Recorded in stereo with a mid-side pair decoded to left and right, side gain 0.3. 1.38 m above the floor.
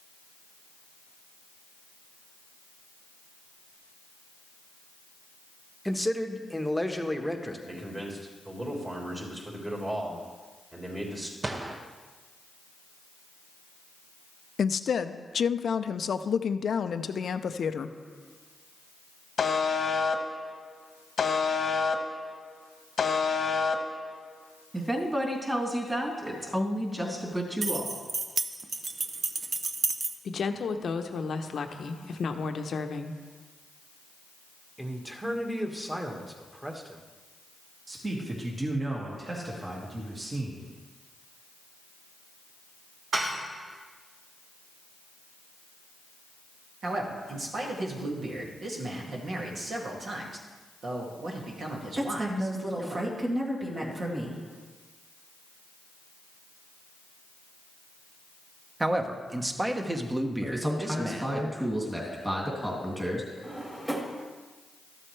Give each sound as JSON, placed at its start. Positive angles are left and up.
{"t": 5.8, "sound": "a man speaking", "azimuth_deg": 0, "distance_m": 1.2}
{"t": 7.7, "sound": "a man speaking", "azimuth_deg": -35, "distance_m": 3.5}
{"t": 11.4, "sound": "a gunshot", "azimuth_deg": -40, "distance_m": 1.1}
{"t": 14.6, "sound": "a woman speaking", "azimuth_deg": 60, "distance_m": 0.5}
{"t": 19.4, "sound": "a buzzer", "azimuth_deg": 60, "distance_m": 1.1}
{"t": 24.7, "sound": "a woman speaking", "azimuth_deg": -25, "distance_m": 3.5}
{"t": 27.6, "sound": "keys jangling", "azimuth_deg": -55, "distance_m": 0.6}
{"t": 30.2, "sound": "a woman speaking", "azimuth_deg": 65, "distance_m": 0.9}
{"t": 34.8, "sound": "a man speaking", "azimuth_deg": -15, "distance_m": 1.6}
{"t": 37.9, "sound": "a man speaking", "azimuth_deg": -40, "distance_m": 2.0}
{"t": 43.1, "sound": "dishes clattering", "azimuth_deg": -65, "distance_m": 3.0}
{"t": 46.8, "sound": "a man speaking", "azimuth_deg": -70, "distance_m": 2.5}
{"t": 52.0, "sound": "a woman speaking", "azimuth_deg": -45, "distance_m": 2.5}
{"t": 58.8, "sound": "a man speaking", "azimuth_deg": -30, "distance_m": 1.2}
{"t": 60.4, "sound": "a man speaking", "azimuth_deg": -15, "distance_m": 2.5}
{"t": 63.4, "sound": "a drawer", "azimuth_deg": -25, "distance_m": 2.5}